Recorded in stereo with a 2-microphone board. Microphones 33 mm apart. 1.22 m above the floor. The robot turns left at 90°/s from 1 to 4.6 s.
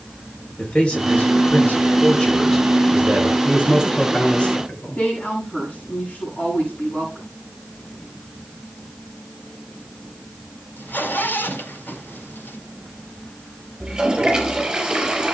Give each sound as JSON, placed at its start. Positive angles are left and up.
{"t": 0.6, "sound": "a man speaking", "azimuth_deg": 140, "distance_m": 4.0}
{"t": 3.5, "sound": "a man speaking", "azimuth_deg": -130, "distance_m": 6.0}
{"t": 5.0, "sound": "a woman speaking", "side_deg": 40, "distance_m": 7.5}
{"t": 10.8, "sound": "a zipper", "side_deg": 85, "distance_m": 4.5}
{"t": 13.8, "sound": "a toilet flushing", "side_deg": -25, "distance_m": 5.0}